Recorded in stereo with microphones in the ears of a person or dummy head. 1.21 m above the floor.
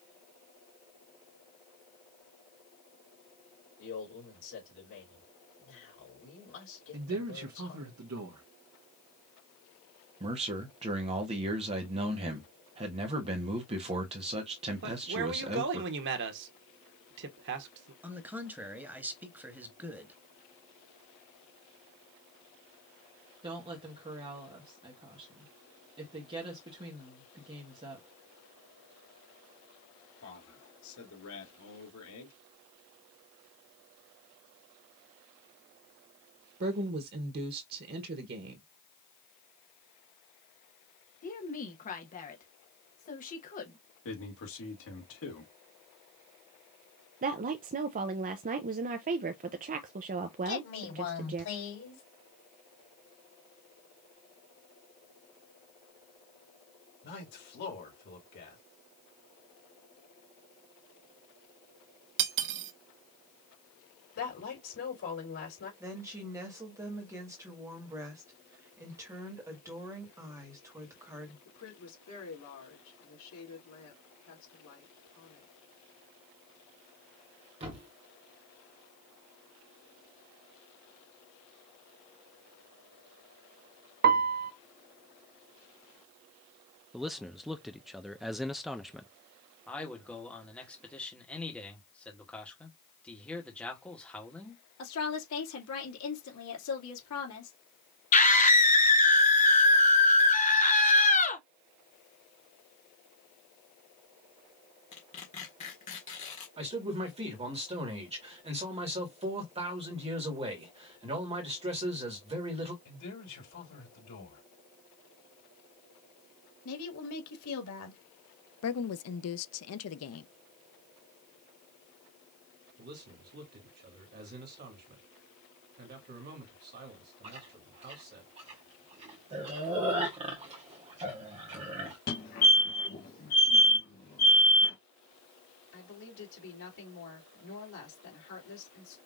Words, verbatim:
The old woman said to the maiden, "Now we must get." And there is your father at the door. Mercer, during all the years I'd known him, had never been moved before to such tempestuous outbursts. Where were you outburst. going when you met us? Tip asked. On the contrary, I speak for his good. Don't let them corral us, I caution. If they get us between them, the game is up. Father, said the rat over egg. Bergman was induced to enter the game. Dear me, cried Barrett. So she could. Bid me proceed him too. That light snow falling last night was in our favor, for the tracks will show up well. Give me one, Jeff. please. Ninth floor, Philip gasped. That light snow falling last night. Then she nestled them against her warm breast and turned adoring eyes toward the card. The print was very large, and the shaded lamp cast a light upon it. The listeners looked at each other as in astonishment. I would go on an expedition any day, said Lukashka. Do you hear the jackals howling? Estrala's face had brightened instantly at Sylvia's promise. I stood with my feet upon the Stone Age, and saw myself four thousand years away, and all my distresses as very little... And there is your father at the door. Maybe it will make you feel bad. Bergman was induced to enter the game. The listeners looked at each other as in astonishment, and after a moment of silence, the master of the house said, I believed it to be nothing more nor less than heartless and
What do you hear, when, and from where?
3.8 s a man speaking: 55° left (ahead or behind), 3 m
6.9 s a man speaking: 75° right (ahead or behind), 1.1 m
10.2 s a man speaking: 30° right (ahead or behind), 1.1 m
14.8 s a man speaking: 55° right (ahead or behind), 1.1 m
18.0 s a man speaking: 10° right (ahead or behind), 1.0 m
23.4 s a woman speaking: 30° right (ahead or behind), 1.4 m
30.2 s a man speaking: 75° left (ahead or behind), 3 m
36.6 s a woman speaking: 50° right (ahead or behind), 1.0 m
41.2 s a woman speaking: 35° left (ahead or behind), 1.3 m
44.0 s a man speaking: 65° left (ahead or behind), 2 m
47.2 s a woman speaking: 40° right (ahead or behind), 0.5 m
50.5 s a woman speaking: 60° left (ahead or behind), 3.5 m
57.0 s a man speaking: 50° left (ahead or behind), 2.5 m
62.2 s cutlery clinking: 55° right (ahead or behind), 0.6 m
64.2 s a woman speaking: 60° left (ahead or behind), 3.5 m
65.8 s a woman speaking: 15° right (ahead or behind), 1.8 m
71.5 s a woman speaking: 70° left (ahead or behind), 3 m
77.6 s a thud: 30° right (ahead or behind), 1.8 m
84.0 s a piano: 45° right (ahead or behind), 0.7 m
86.9 s a man speaking: centre (ahead or behind), 0.6 m
89.7 s a man speaking: centre (ahead or behind), 1.4 m
94.8 s a woman speaking: 75° left (ahead or behind), 2.5 m
98.1 s a scream: 35° left (ahead or behind), 0.7 m
104.9 s tearing paper: 35° left (ahead or behind), 1.7 m
106.6 s a man speaking: 30° right (ahead or behind), 1.8 m
112.8 s a man speaking: 80° left, 3.5 m
116.7 s a woman speaking: 80° left, 1.8 m
118.6 s a woman speaking: 70° left (ahead or behind), 0.6 m
122.8 s a man speaking: 50° right (ahead or behind), 2.5 m
127.2 s chewing: 35° right (ahead or behind), 1.2 m
132.1 s a fire alarm: 40° left (ahead or behind), 2 m
135.7 s a woman speaking: 85° left, 3 m